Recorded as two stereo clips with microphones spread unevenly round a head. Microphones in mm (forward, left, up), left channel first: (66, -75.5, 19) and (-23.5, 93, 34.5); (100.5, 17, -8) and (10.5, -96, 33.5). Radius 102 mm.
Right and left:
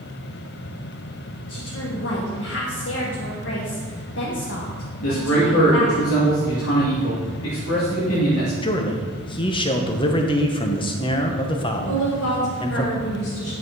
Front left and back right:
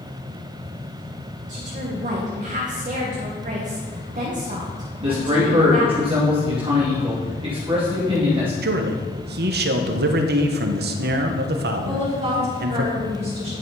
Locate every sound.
1.5 s a woman speaking: 90° right, 1.4 m
5.0 s a man speaking: 75° right, 2.5 m
8.6 s a man speaking: 130° right, 0.9 m
11.9 s a woman speaking: 80° right, 4 m